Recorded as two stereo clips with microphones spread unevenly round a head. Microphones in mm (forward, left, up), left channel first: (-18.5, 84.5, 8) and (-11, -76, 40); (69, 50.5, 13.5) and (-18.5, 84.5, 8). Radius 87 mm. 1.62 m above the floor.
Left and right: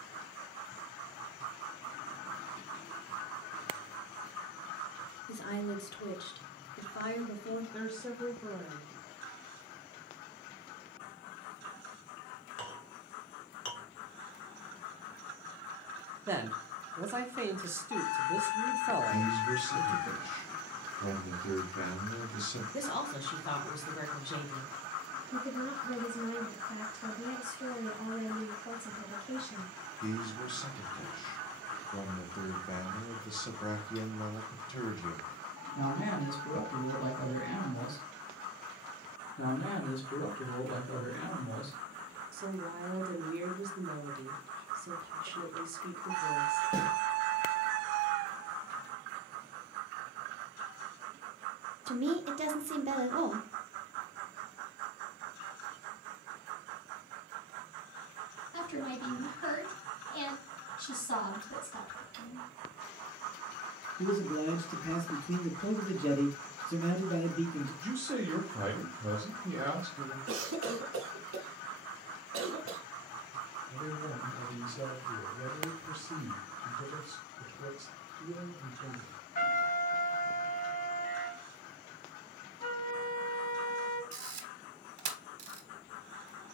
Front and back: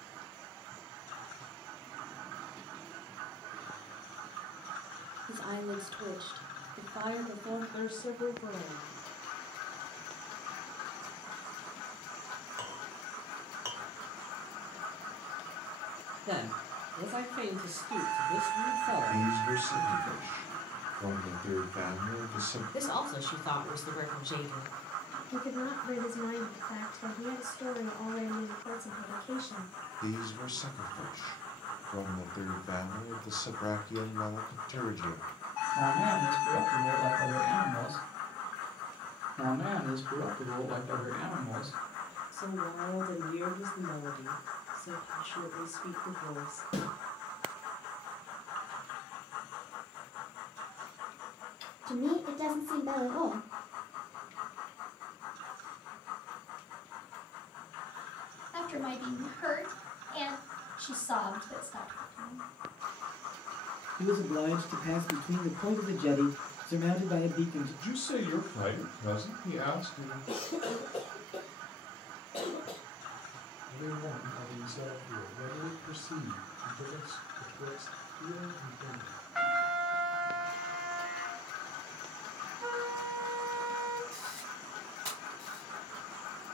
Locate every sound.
5.3 s a woman speaking: 120° left, 0.9 m
7.7 s a woman speaking: straight ahead, 1.1 m
12.6 s a clink: 100° left, 1.5 m
16.3 s a man speaking: 155° right, 0.5 m
19.1 s a man speaking: 90° left, 1.5 m
22.7 s a woman speaking: 20° left, 1.2 m
25.3 s a woman speaking: 40° left, 2.5 m
30.0 s a man speaking: 30° left, 1.1 m
35.8 s a man speaking: 50° left, 3.5 m
39.4 s a man speaking: 75° left, 2.5 m
42.3 s a woman speaking: 50° right, 0.8 m
46.7 s a snare drum: 15° right, 2.5 m
51.9 s a woman speaking: 130° right, 0.7 m
58.5 s a woman speaking: 50° left, 3.5 m
64.0 s a man speaking: 50° left, 2 m
67.8 s a man speaking: 15° right, 0.9 m
70.3 s a cough: 80° right, 0.8 m
73.7 s a man speaking: 15° right, 2 m
79.3 s a trumpet: 70° left, 0.7 m
82.6 s a flute: 155° left, 0.6 m
84.1 s a camera shutter: 130° right, 1.1 m